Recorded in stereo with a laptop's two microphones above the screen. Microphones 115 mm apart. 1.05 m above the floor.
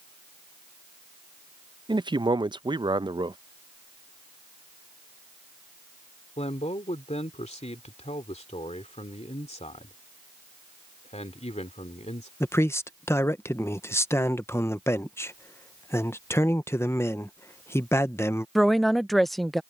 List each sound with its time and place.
1.9 s a man speaking: 40° right (ahead or behind)
6.4 s a man speaking: 75° left (ahead or behind)
12.4 s a man speaking: 20° left (ahead or behind)
18.6 s a woman speaking: centre (ahead or behind)